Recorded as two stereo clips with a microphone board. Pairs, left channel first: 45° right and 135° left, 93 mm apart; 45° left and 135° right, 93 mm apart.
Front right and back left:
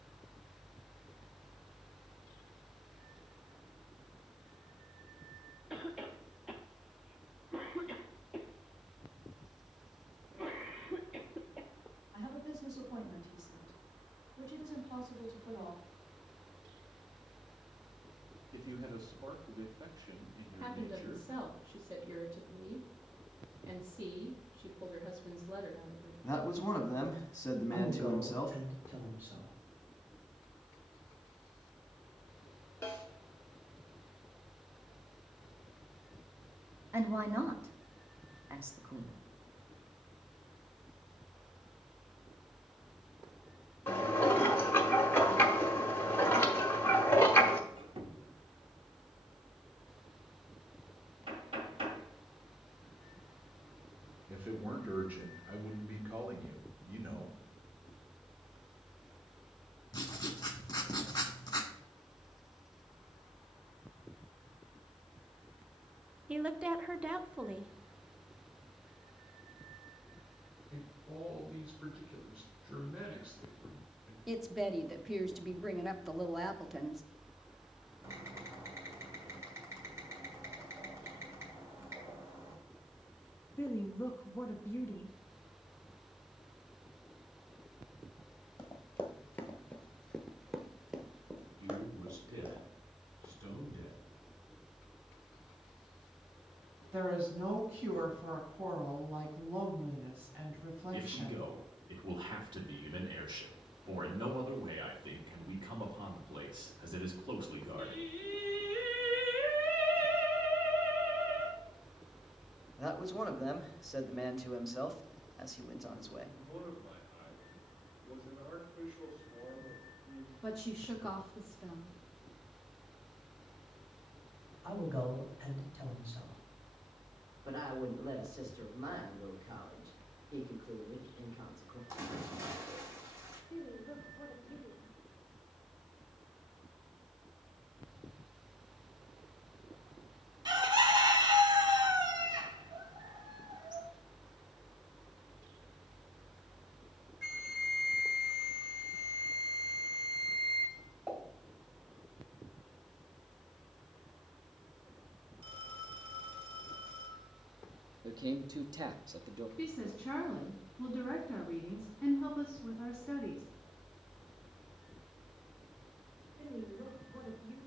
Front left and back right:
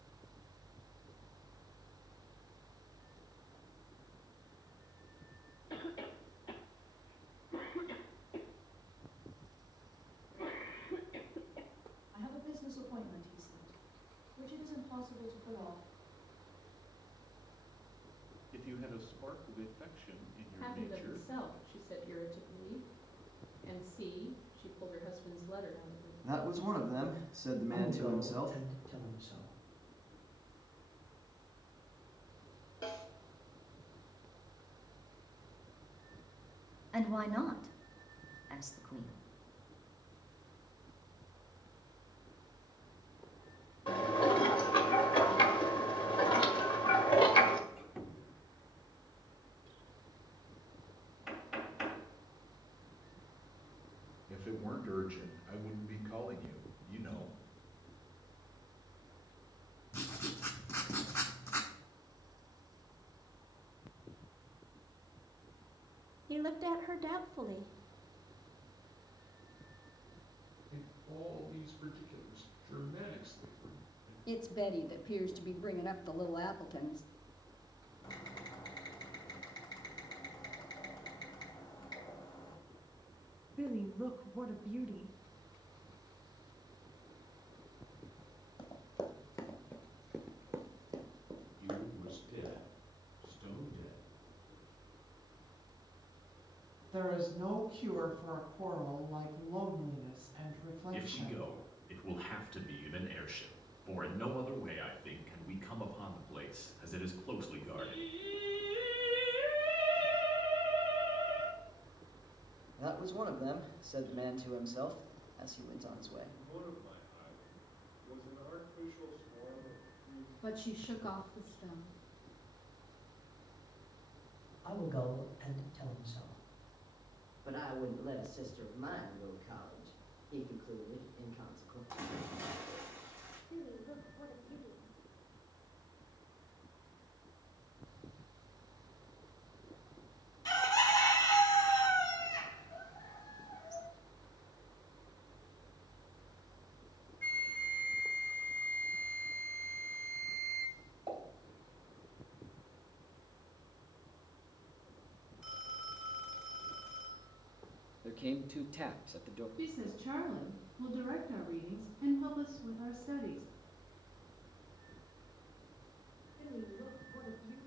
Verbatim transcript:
I have a business appointment, he said, which it is impossible to put off. If you had a spark of affection in your Happy nature... Happy doesn't sell, she said irritably. And see, she pulled her husband's letter out of her. That was one of them, said the man to himself. And tell him so. And why not? Asked the Queen. If it weren't urgent, I wouldn't be calling you, you know. He looked at her doubtfully. In all these particulars, dramatics. It's Betty that appears to be bringing up the little Appletons. Billy, look, what a beauty. He was dead, stone dead. There is no cure for a quarrel like loneliness and reflection. If we go, it will have to be in an airship, for in no other way, I think, can we come upon the place, as it is closely guarded. That was one of them, said the man to himself, as he went on his way. One of my eyes was an artificial swarm of... But she shook off the spell. I will go and tell him so. But I wouldn't let a sister of mine go to college, he concluded inconsequently. Billy, look, what a beauty. There came two taps at the door. He says Charlie will direct our readings and help us with our studies. Billy, look, what a beauty.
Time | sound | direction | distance
5.7 | a cough | 50° left | 0.6 m
12.1 | a woman speaking | straight behind | 3.5 m
18.5 | a man speaking | 155° left | 1.2 m
20.6 | a woman speaking | 90° left | 1.2 m
26.2 | a man speaking | 105° right | 0.9 m
27.7 | a man speaking | 170° right | 1.5 m
32.8 | a snare drum | 15° left | 2 m
36.9 | a woman speaking | 140° left | 0.9 m
43.9 | dishes clattering | 20° left | 0.9 m
47.7 | a squeak | 140° left | 1.1 m
51.3 | knocking | 140° left | 2 m
54.3 | a man speaking | 170° left | 1.2 m
59.9 | writing | 5° right | 1.1 m
66.3 | a woman speaking | 150° right | 0.6 m
70.7 | a man speaking | 145° right | 2.5 m
74.3 | a woman speaking | 45° left | 0.8 m
78.0 | typing on a keyboard | 75° left | 1.7 m
83.6 | a woman speaking | 70° right | 1.1 m
88.6 | running footsteps | 20° left | 1.3 m
91.6 | a man speaking | 170° right | 4.5 m
96.9 | a woman speaking | 155° right | 3.5 m
100.9 | a man speaking | 125° left | 1.8 m
107.8 | singing | 160° right | 3 m
112.8 | a man speaking | 135° right | 0.9 m
116.3 | a man speaking | 150° right | 4 m
120.4 | a woman speaking | 45° left | 0.8 m
124.6 | a man speaking | 70° left | 3 m
127.5 | a woman speaking | straight behind | 2.5 m
131.9 | a splash | 175° left | 1.3 m
133.5 | a woman speaking | 10° left | 1.9 m
140.4 | a bird | 95° left | 0.7 m
147.2 | a flute | 65° left | 0.8 m
151.1 | a pop | 160° right | 3 m
155.4 | a phone ringing | 145° left | 2 m
158.0 | a man speaking | 155° left | 0.7 m
159.6 | a woman speaking | 135° right | 1.4 m
166.4 | a woman speaking | 50° left | 2 m